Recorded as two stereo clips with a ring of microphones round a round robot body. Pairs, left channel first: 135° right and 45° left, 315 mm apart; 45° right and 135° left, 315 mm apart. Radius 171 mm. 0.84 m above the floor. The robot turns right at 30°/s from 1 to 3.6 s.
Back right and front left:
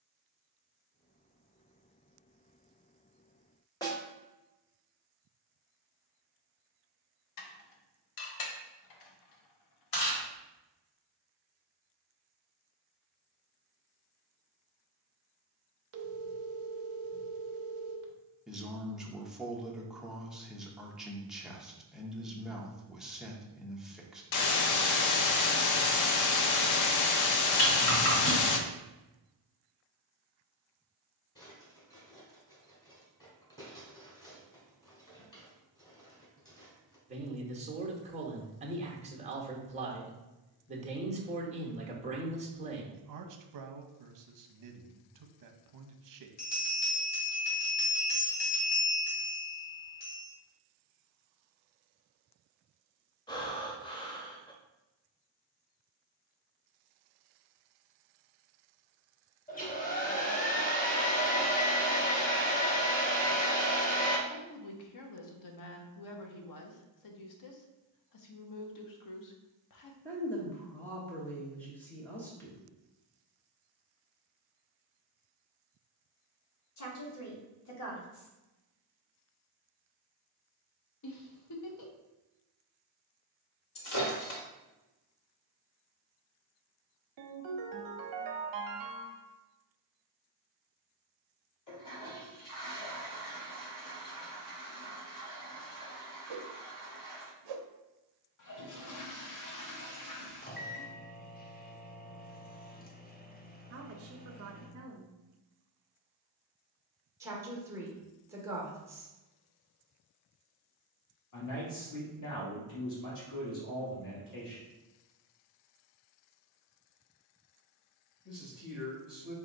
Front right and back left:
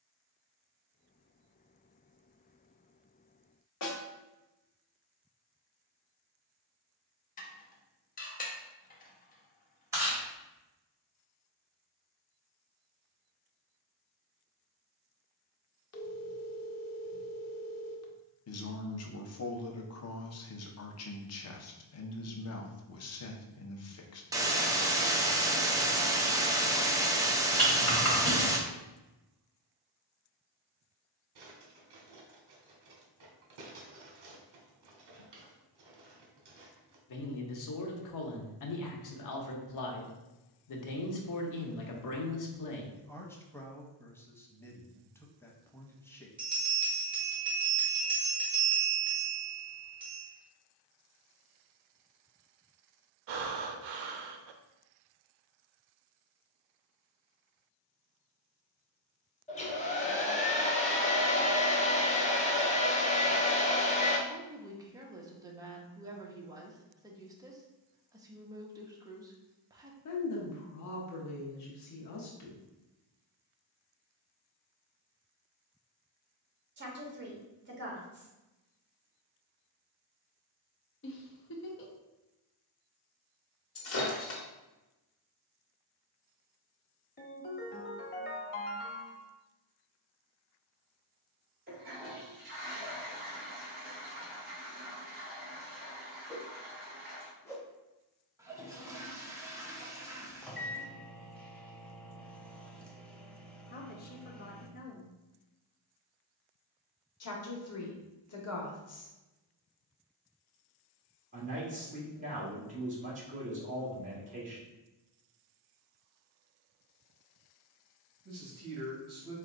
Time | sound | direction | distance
3.8 | a snare drum | 60° right | 1.6 m
7.4 | dishes clattering | 110° right | 0.6 m
9.9 | chewing | 145° right | 1.8 m
15.9 | a phone ringing | straight ahead | 0.8 m
18.5 | a man speaking | 45° right | 0.8 m
24.3 | a hiss | 145° right | 0.6 m
27.6 | a rattle | 130° right | 1.5 m
31.4 | a drawer | 145° left | 1.1 m
37.1 | a man speaking | 25° right | 1.0 m
42.9 | a man speaking | 35° left | 0.7 m
46.4 | a bell | 150° right | 1.7 m
53.3 | breathing | 150° left | 0.6 m
59.5 | a hair dryer | 95° right | 0.9 m
64.3 | a woman speaking | 145° right | 0.8 m
70.0 | a woman speaking | 50° right | 1.2 m
76.8 | a woman speaking | 170° right | 1.6 m
81.0 | a giggle | 100° right | 0.7 m
83.8 | breaking glass | 95° right | 1.2 m
87.2 | a ringtone | 15° left | 0.8 m
91.7 | a toilet flushing | 165° right | 2 m
96.3 | a whoosh | 35° left | 0.5 m
98.4 | a toilet flushing | 145° right | 0.9 m
100.4 | a microwave | 130° right | 0.7 m
103.7 | a woman speaking | 10° left | 0.8 m
107.2 | a woman speaking | 35° right | 1.3 m
111.3 | a man speaking | 160° right | 1.9 m
118.2 | a man speaking | 175° left | 1.9 m